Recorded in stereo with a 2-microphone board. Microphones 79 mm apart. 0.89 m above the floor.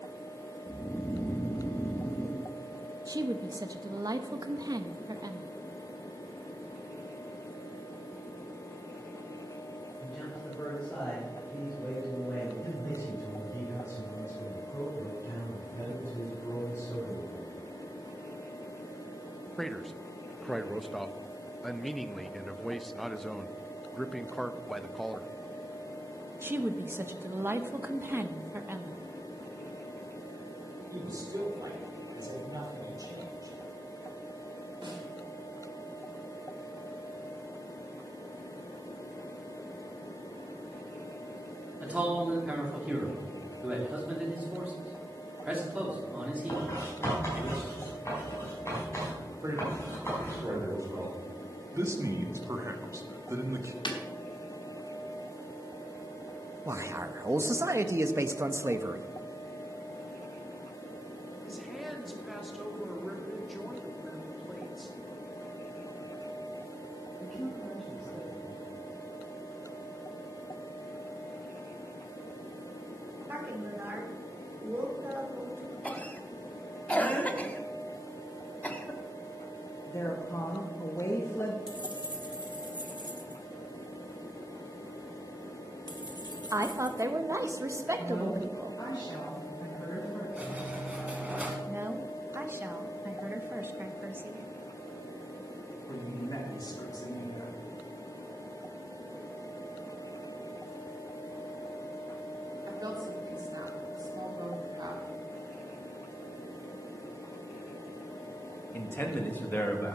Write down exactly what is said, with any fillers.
She would be such a delightful companion for Emma. Jump on the bird aside. Please wave to the wind. Lacey told me he got some runs from the crow broke down and headed to his growing soda. Traitors, cried Rostov, unmeaningly in a voice not his own, gripping Karp by the collar. She would be such a delightful companion for Emma. He was still fighting, as if nothing had changed. A tall and powerful hero who had husbanded his forces, pressed close on his heels. This means, perhaps, that in the... Why, our whole society is based on slavery. His hands passed over a riveted joint of metal plates. I can't imagine that. Parking Bernard. Woke up. Thereupon, away fled. I thought they were nice, respectable no, people. I shall. I heard her first. No, I shall. I heard her first, cried Percy. What do you mean that, Miss Percy? I don't see the piece now. Small road car. In ten minutes or thereabouts.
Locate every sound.
0.7 s snoring: 20° left (ahead or behind), 0.8 m
3.1 s a woman speaking: 55° right (ahead or behind), 0.7 m
10.0 s a man speaking: 10° left (ahead or behind), 3.5 m
12.6 s a man speaking: 35° left (ahead or behind), 6 m
19.6 s a man speaking: 5° left (ahead or behind), 0.5 m
26.4 s a woman speaking: 30° right (ahead or behind), 0.7 m
30.9 s a man speaking: 50° right (ahead or behind), 2.5 m
34.8 s a snare drum: 75° right (ahead or behind), 3 m
41.8 s a man speaking: 20° right (ahead or behind), 2.5 m
46.5 s writing: 35° left (ahead or behind), 4.5 m
49.4 s a man speaking: 40° right (ahead or behind), 3.5 m
51.7 s a man speaking: 35° right (ahead or behind), 1.3 m
53.9 s breaking glass: 90° left, 1.3 m
56.6 s a man speaking: 35° right (ahead or behind), 0.7 m
61.4 s a woman speaking: centre (ahead or behind), 1.9 m
67.2 s a man speaking: 5° left (ahead or behind), 2.0 m
73.3 s a woman speaking: 25° right (ahead or behind), 2.5 m
75.8 s a cough: 20° left (ahead or behind), 1.5 m
79.9 s a woman speaking: 35° left (ahead or behind), 1.1 m
81.7 s keys jangling: 65° left (ahead or behind), 1.2 m
86.5 s a woman speaking: 40° right (ahead or behind), 0.9 m
88.0 s a woman speaking: 45° left (ahead or behind), 4 m
90.3 s a squeak: 20° right (ahead or behind), 1.8 m
91.7 s a woman speaking: 30° right (ahead or behind), 0.8 m
95.9 s a man speaking: 55° left (ahead or behind), 2 m
102.7 s a woman speaking: 55° right (ahead or behind), 2 m
108.7 s a man speaking: 25° left (ahead or behind), 1.5 m